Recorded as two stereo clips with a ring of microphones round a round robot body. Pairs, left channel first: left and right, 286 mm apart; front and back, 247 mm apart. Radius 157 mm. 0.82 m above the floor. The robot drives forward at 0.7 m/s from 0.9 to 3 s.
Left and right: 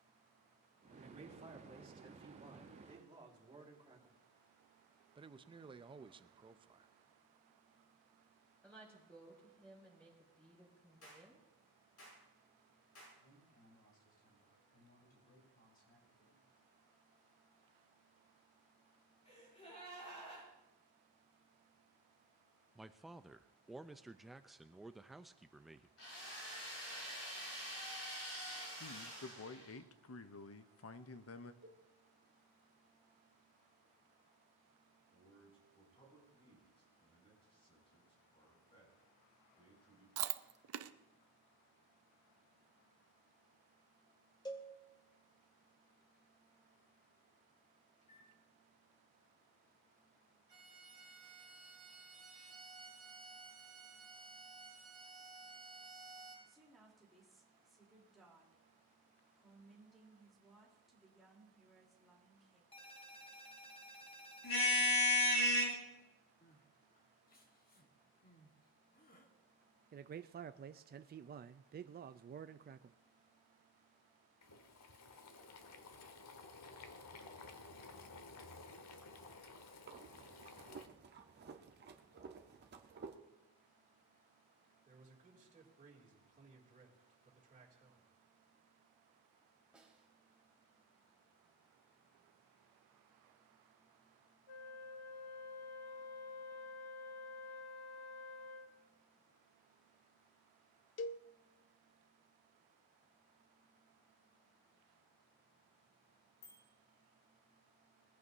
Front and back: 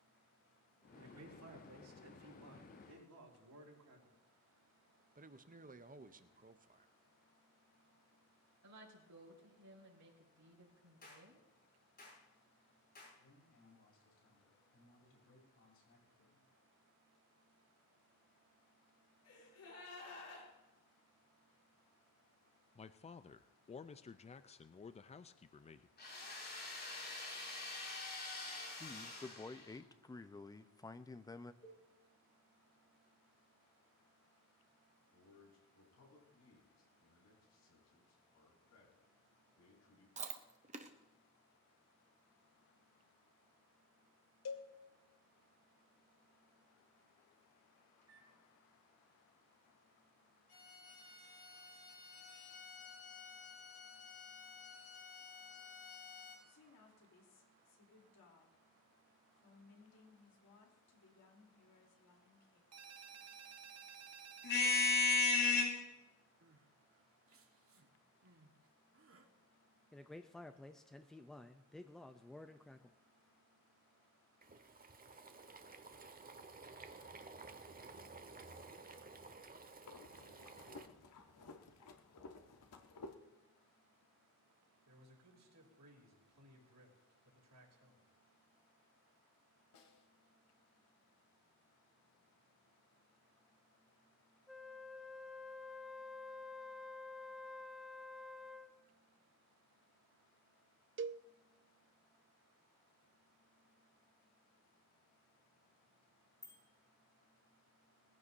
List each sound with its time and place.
0.9 s a man speaking: 155° right, 2.5 m; by 4.2 s 165° right, 4 m
5.2 s a man speaking: 150° right, 0.7 m
8.6 s a woman speaking: 175° left, 4.5 m
11.0 s a clap: 50° left, 7.5 m
13.2 s a man speaking: 30° left, 7.5 m
19.2 s a gasp: 20° left, 8 m
22.8 s a man speaking: straight ahead, 0.6 m
26.0 s a drill: 50° left, 8 m
28.8 s a man speaking: 75° left, 0.8 m
31.6 s a cowbell: 55° right, 4 m
35.1 s a man speaking: 20° left, 6.5 m
40.2 s chewing: 120° right, 0.7 m
44.5 s a cowbell: 15° left, 1.7 m
48.0 s a microwave: 160° left, 3 m
50.5 s a violin: 15° right, 7 m
56.5 s a woman speaking: straight ahead, 3.5 m
62.7 s a ringtone: 160° left, 1.2 m
64.4 s a car horn: 40° left, 7.5 m
66.4 s crying: 150° left, 1.7 m
69.9 s a man speaking: 85° right, 0.5 m
74.4 s boiling: 125° left, 0.9 m
79.9 s breathing: 35° right, 1.1 m
84.8 s a man speaking: 155° right, 3 m
89.7 s a snare drum: 5° right, 2.0 m
94.5 s a flute: 90° left, 0.7 m
101.0 s a cowbell: 135° left, 0.5 m
106.4 s a bicycle bell: 75° left, 8 m